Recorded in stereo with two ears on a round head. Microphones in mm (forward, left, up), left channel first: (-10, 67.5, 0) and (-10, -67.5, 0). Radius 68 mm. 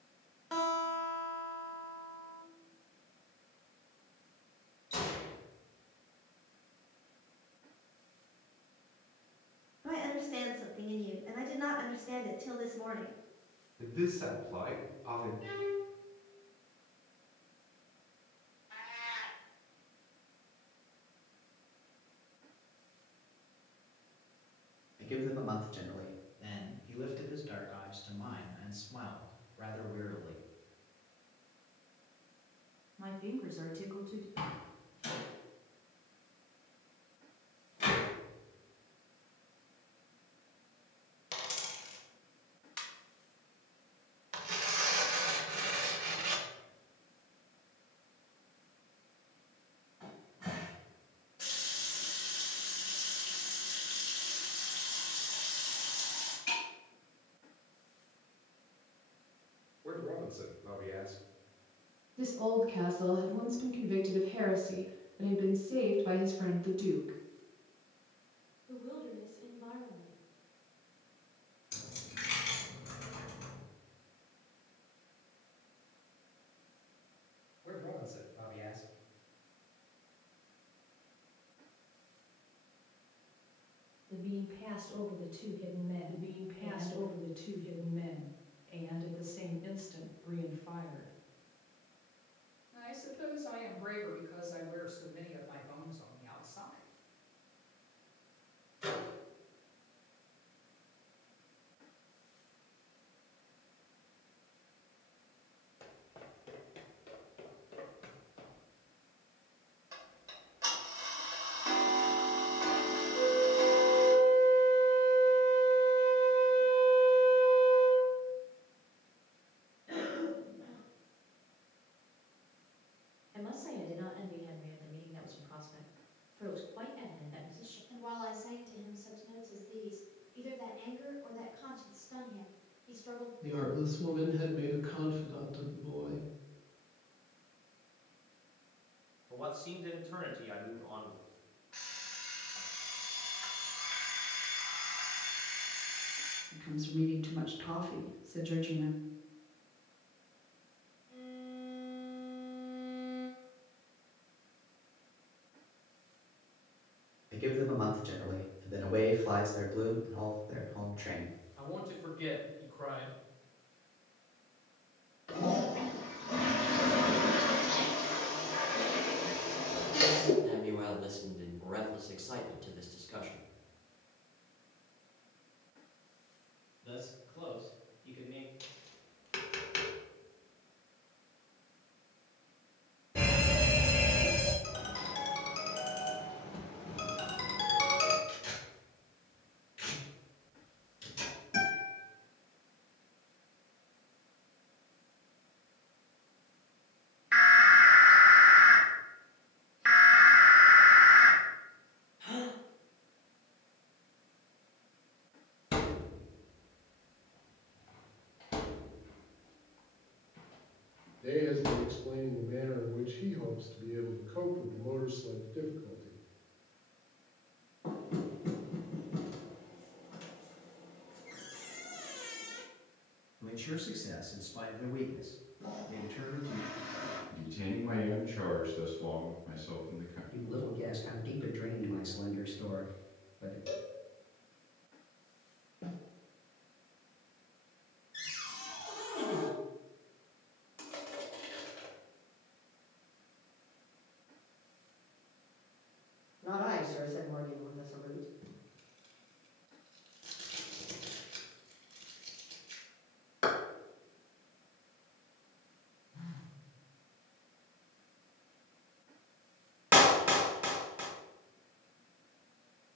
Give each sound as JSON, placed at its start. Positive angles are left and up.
{"t": 0.5, "sound": "a guitar", "side_deg": 0, "distance_m": 0.7}
{"t": 4.9, "sound": "a gunshot", "side_deg": 45, "distance_m": 0.9}
{"t": 9.8, "sound": "a woman speaking", "side_deg": -10, "distance_m": 0.8}
{"t": 13.8, "sound": "a man speaking", "side_deg": -15, "distance_m": 1.4}
{"t": 15.4, "sound": "a violin", "side_deg": 40, "distance_m": 1.6}
{"t": 18.7, "sound": "a cat meowing", "side_deg": 45, "distance_m": 1.7}
{"t": 25.0, "sound": "a man speaking", "side_deg": 20, "distance_m": 0.9}
{"t": 26.4, "sound": "a man speaking", "side_deg": 35, "distance_m": 1.3}
{"t": 33.0, "sound": "a woman speaking", "side_deg": -15, "distance_m": 0.8}
{"t": 34.4, "sound": "a door slam", "side_deg": 50, "distance_m": 1.1}
{"t": 41.3, "sound": "a dropped coin", "side_deg": 55, "distance_m": 0.9}
{"t": 42.8, "sound": "a ringtone", "side_deg": 10, "distance_m": 1.0}
{"t": 44.3, "sound": "tearing paper", "side_deg": -55, "distance_m": 0.5}
{"t": 50.0, "sound": "a cupboard door", "side_deg": 0, "distance_m": 1.4}
{"t": 51.4, "sound": "a running tap", "side_deg": 35, "distance_m": 1.0}
{"t": 56.5, "sound": "breaking glass", "side_deg": 75, "distance_m": 1.4}
{"t": 59.8, "sound": "a man speaking", "side_deg": -10, "distance_m": 1.0}
{"t": 62.2, "sound": "a woman speaking", "side_deg": -35, "distance_m": 0.9}
{"t": 68.7, "sound": "a woman speaking", "side_deg": 35, "distance_m": 1.1}
{"t": 71.7, "sound": "a dropped coin", "side_deg": 80, "distance_m": 1.1}
{"t": 77.6, "sound": "a man speaking", "side_deg": 55, "distance_m": 1.9}
{"t": 84.1, "sound": "a woman speaking", "side_deg": -10, "distance_m": 1.0}
{"t": 86.1, "sound": "a woman speaking", "side_deg": 10, "distance_m": 0.8}
{"t": 92.7, "sound": "a woman speaking", "side_deg": 55, "distance_m": 2.0}
{"t": 98.8, "sound": "a microwave", "side_deg": 0, "distance_m": 1.2}
{"t": 105.8, "sound": "footsteps", "side_deg": 20, "distance_m": 0.8}
{"t": 109.9, "sound": "ticking", "side_deg": -25, "distance_m": 0.5}
{"t": 113.1, "sound": "a flute", "side_deg": 55, "distance_m": 1.5}
{"t": 119.9, "sound": "a cough", "side_deg": 50, "distance_m": 1.5}
{"t": 123.3, "sound": "a woman speaking", "side_deg": -10, "distance_m": 1.4}
{"t": 127.9, "sound": "a woman speaking", "side_deg": 25, "distance_m": 1.2}
{"t": 133.4, "sound": "a woman speaking", "side_deg": 5, "distance_m": 1.5}
{"t": 139.3, "sound": "a man speaking", "side_deg": -10, "distance_m": 1.3}
{"t": 141.7, "sound": "an alarm clock", "side_deg": 5, "distance_m": 0.6}
{"t": 146.5, "sound": "a woman speaking", "side_deg": -5, "distance_m": 0.7}
{"t": 151.1, "sound": "a violin", "side_deg": 20, "distance_m": 1.2}
{"t": 157.3, "sound": "a man speaking", "side_deg": -20, "distance_m": 1.1}
{"t": 161.6, "sound": "a man speaking", "side_deg": 20, "distance_m": 1.1}
{"t": 165.3, "sound": "a toilet flushing", "side_deg": 60, "distance_m": 1.4}
{"t": 170.4, "sound": "a man speaking", "side_deg": 0, "distance_m": 1.0}
{"t": 176.8, "sound": "a man speaking", "side_deg": 45, "distance_m": 1.6}
{"t": 178.6, "sound": "tapping", "side_deg": 45, "distance_m": 0.6}
{"t": 183.2, "sound": "a fire alarm", "side_deg": 15, "distance_m": 1.7}
{"t": 184.6, "sound": "a ringtone", "side_deg": 40, "distance_m": 0.5}
{"t": 188.3, "sound": "tearing paper", "side_deg": 40, "distance_m": 1.7}
{"t": 191.5, "sound": "a guitar", "side_deg": 25, "distance_m": 1.8}
{"t": 197.3, "sound": "an alarm", "side_deg": -5, "distance_m": 0.7}
{"t": 202.2, "sound": "a gasp", "side_deg": 30, "distance_m": 1.1}
{"t": 205.7, "sound": "a thud", "side_deg": 35, "distance_m": 0.5}
{"t": 211.2, "sound": "a man speaking", "side_deg": -10, "distance_m": 1.3}
{"t": 217.8, "sound": "knocking", "side_deg": 60, "distance_m": 1.5}
{"t": 223.4, "sound": "a man speaking", "side_deg": 20, "distance_m": 1.5}
{"t": 225.6, "sound": "a toilet flushing", "side_deg": 15, "distance_m": 1.0}
{"t": 227.3, "sound": "a man speaking", "side_deg": 15, "distance_m": 1.6}
{"t": 230.3, "sound": "a man speaking", "side_deg": 40, "distance_m": 1.3}
{"t": 233.7, "sound": "a cowbell", "side_deg": 45, "distance_m": 1.1}
{"t": 235.8, "sound": "a snare drum", "side_deg": 80, "distance_m": 1.3}
{"t": 238.1, "sound": "a cupboard door", "side_deg": 75, "distance_m": 1.5}
{"t": 240.8, "sound": "crushing", "side_deg": 15, "distance_m": 1.1}
{"t": 246.4, "sound": "a man speaking", "side_deg": 25, "distance_m": 1.6}
{"t": 248.4, "sound": "tape being pulled", "side_deg": -35, "distance_m": 0.6}
{"t": 253.4, "sound": "a clap", "side_deg": 60, "distance_m": 1.0}
{"t": 256.1, "sound": "a phone buzzing", "side_deg": 30, "distance_m": 0.7}
{"t": 259.9, "sound": "a clap", "side_deg": -10, "distance_m": 0.6}